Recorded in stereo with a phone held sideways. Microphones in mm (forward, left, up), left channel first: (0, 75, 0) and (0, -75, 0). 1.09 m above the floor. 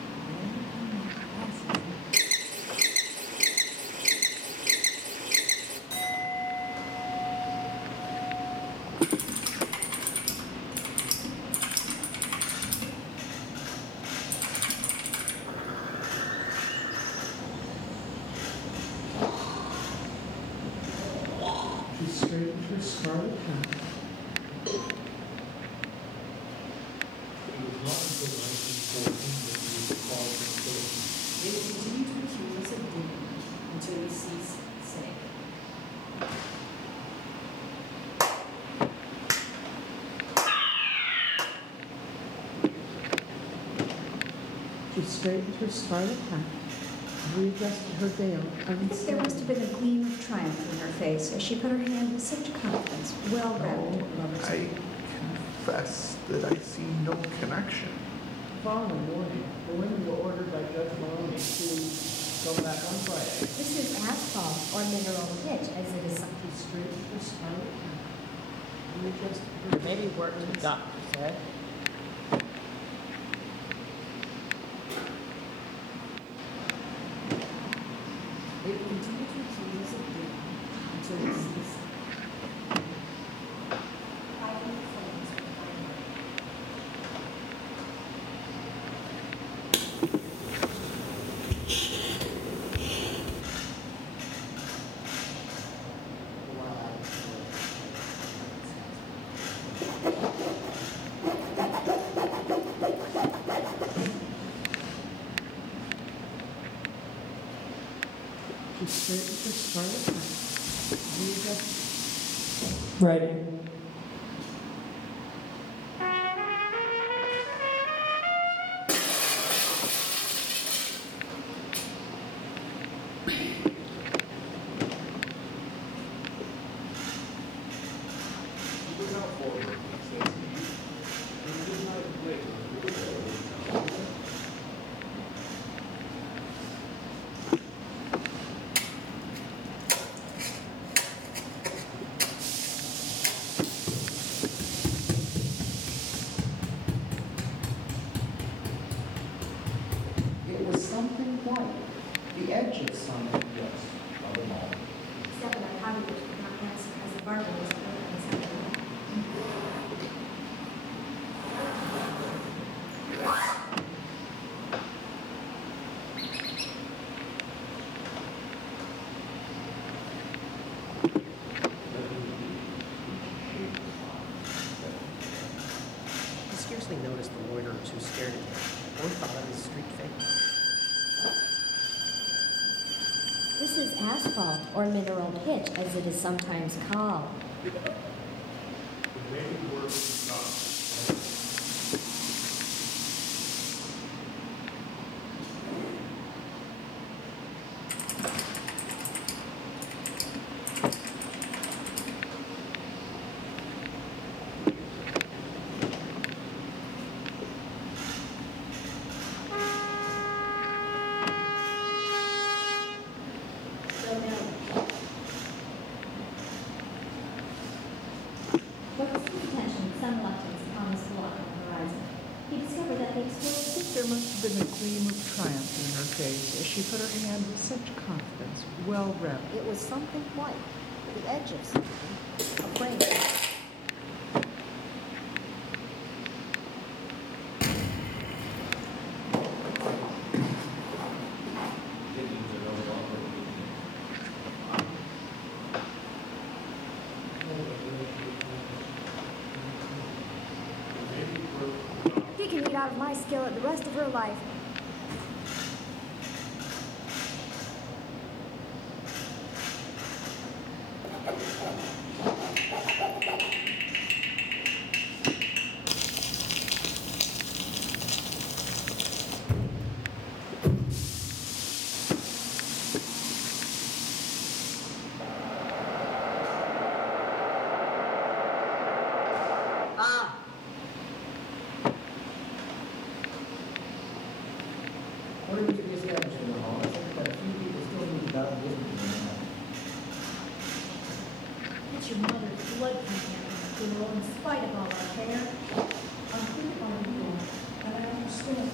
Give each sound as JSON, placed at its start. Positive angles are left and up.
{"t": 0.2, "sound": "a woman speaking", "side_deg": 0, "distance_m": 1.2}
{"t": 2.1, "sound": "an alarm", "side_deg": -60, "distance_m": 0.5}
{"t": 5.9, "sound": "a clink", "side_deg": 20, "distance_m": 3.0}
{"t": 9.0, "sound": "typing on a keyboard", "side_deg": -30, "distance_m": 1.0}
{"t": 15.4, "sound": "a bird", "side_deg": -40, "distance_m": 1.0}
{"t": 17.4, "sound": "laughter", "side_deg": -40, "distance_m": 1.2}
{"t": 21.9, "sound": "a woman speaking", "side_deg": 75, "distance_m": 1.1}
{"t": 24.7, "sound": "a cowbell", "side_deg": -10, "distance_m": 2.0}
{"t": 27.5, "sound": "a man speaking", "side_deg": 50, "distance_m": 4.5}
{"t": 31.4, "sound": "a man speaking", "side_deg": -65, "distance_m": 2.5}
{"t": 38.2, "sound": "a clap", "side_deg": -25, "distance_m": 0.7}
{"t": 40.5, "sound": "a fire alarm", "side_deg": 15, "distance_m": 1.6}
{"t": 44.9, "sound": "a woman speaking", "side_deg": -25, "distance_m": 0.5}
{"t": 48.8, "sound": "a woman speaking", "side_deg": 0, "distance_m": 1.5}
{"t": 53.6, "sound": "a man speaking", "side_deg": 20, "distance_m": 0.9}
{"t": 58.5, "sound": "a woman speaking", "side_deg": 30, "distance_m": 1.0}
{"t": 63.6, "sound": "a woman speaking", "side_deg": -20, "distance_m": 1.4}
{"t": 66.4, "sound": "a woman speaking", "side_deg": -25, "distance_m": 2.0}
{"t": 69.7, "sound": "a man speaking", "side_deg": -30, "distance_m": 0.7}
{"t": 74.9, "sound": "a drawer", "side_deg": -45, "distance_m": 2.0}
{"t": 78.6, "sound": "a man speaking", "side_deg": -25, "distance_m": 0.8}
{"t": 81.0, "sound": "a cough", "side_deg": -70, "distance_m": 1.0}
{"t": 84.4, "sound": "a woman speaking", "side_deg": 30, "distance_m": 4.0}
{"t": 89.7, "sound": "writing", "side_deg": -50, "distance_m": 1.0}
{"t": 96.5, "sound": "a man speaking", "side_deg": 30, "distance_m": 3.5}
{"t": 99.8, "sound": "sawing", "side_deg": -20, "distance_m": 0.7}
{"t": 104.0, "sound": "a snare drum", "side_deg": 15, "distance_m": 4.5}
{"t": 108.7, "sound": "a woman speaking", "side_deg": 35, "distance_m": 0.7}
{"t": 110.7, "sound": "writing", "side_deg": 35, "distance_m": 1.0}
{"t": 116.0, "sound": "a trumpet", "side_deg": -60, "distance_m": 0.7}
{"t": 118.9, "sound": "breaking glass", "side_deg": 10, "distance_m": 1.5}
{"t": 123.3, "sound": "whispering", "side_deg": -30, "distance_m": 0.9}
{"t": 128.8, "sound": "a man speaking", "side_deg": 40, "distance_m": 1.7}
{"t": 132.7, "sound": "a man speaking", "side_deg": 20, "distance_m": 5.0}
{"t": 138.8, "sound": "breathing", "side_deg": -75, "distance_m": 0.8}
{"t": 143.6, "sound": "tape being pulled", "side_deg": -10, "distance_m": 1.7}
{"t": 150.4, "sound": "a woman speaking", "side_deg": -60, "distance_m": 2.0}
{"t": 153.5, "sound": "a man speaking", "side_deg": 50, "distance_m": 4.5}
{"t": 155.3, "sound": "a woman speaking", "side_deg": 10, "distance_m": 5.0}
{"t": 159.3, "sound": "a zipper", "side_deg": -15, "distance_m": 5.0}
{"t": 166.2, "sound": "a squeak", "side_deg": 10, "distance_m": 1.2}
{"t": 171.9, "sound": "a man speaking", "side_deg": 30, "distance_m": 1.1}
{"t": 176.5, "sound": "a man speaking", "side_deg": -5, "distance_m": 0.7}
{"t": 180.2, "sound": "a violin", "side_deg": -30, "distance_m": 0.8}
{"t": 183.6, "sound": "a woman speaking", "side_deg": -30, "distance_m": 0.8}
{"t": 187.6, "sound": "a giggle", "side_deg": -60, "distance_m": 1.0}
{"t": 189.1, "sound": "a man speaking", "side_deg": 20, "distance_m": 3.0}
{"t": 195.5, "sound": "a drawer", "side_deg": 55, "distance_m": 3.0}
{"t": 197.9, "sound": "typing on a keyboard", "side_deg": 70, "distance_m": 0.7}
{"t": 202.7, "sound": "footsteps", "side_deg": 25, "distance_m": 4.0}
{"t": 209.5, "sound": "a trumpet", "side_deg": 30, "distance_m": 1.6}
{"t": 214.0, "sound": "a woman speaking", "side_deg": 15, "distance_m": 3.5}
{"t": 219.0, "sound": "a woman speaking", "side_deg": 45, "distance_m": 1.2}
{"t": 223.7, "sound": "a woman speaking", "side_deg": -10, "distance_m": 0.6}
{"t": 229.5, "sound": "a woman speaking", "side_deg": -25, "distance_m": 0.6}
{"t": 232.4, "sound": "a pop", "side_deg": -35, "distance_m": 1.0}
{"t": 237.6, "sound": "an explosion", "side_deg": 75, "distance_m": 0.7}
{"t": 239.3, "sound": "footsteps", "side_deg": -20, "distance_m": 5.0}
{"t": 242.0, "sound": "a man speaking", "side_deg": -50, "distance_m": 1.4}
{"t": 247.3, "sound": "a man speaking", "side_deg": 70, "distance_m": 4.0}
{"t": 250.9, "sound": "a man speaking", "side_deg": 55, "distance_m": 3.5}
{"t": 252.4, "sound": "a woman speaking", "side_deg": -15, "distance_m": 0.6}
{"t": 255.1, "sound": "a whoosh", "side_deg": -15, "distance_m": 0.7}
{"t": 261.0, "sound": "sawing", "side_deg": -15, "distance_m": 1.0}
{"t": 262.6, "sound": "a clap", "side_deg": -75, "distance_m": 1.5}
{"t": 265.9, "sound": "crumpling", "side_deg": 45, "distance_m": 0.6}
{"t": 269.5, "sound": "a thud", "side_deg": -10, "distance_m": 1.1}
{"t": 275.2, "sound": "a whoosh", "side_deg": -25, "distance_m": 0.9}
{"t": 280.0, "sound": "a scream", "side_deg": 25, "distance_m": 0.8}
{"t": 285.5, "sound": "a man speaking", "side_deg": 40, "distance_m": 1.8}
{"t": 291.9, "sound": "a woman speaking", "side_deg": 10, "distance_m": 1.6}
{"t": 296.3, "sound": "a woman speaking", "side_deg": 30, "distance_m": 3.0}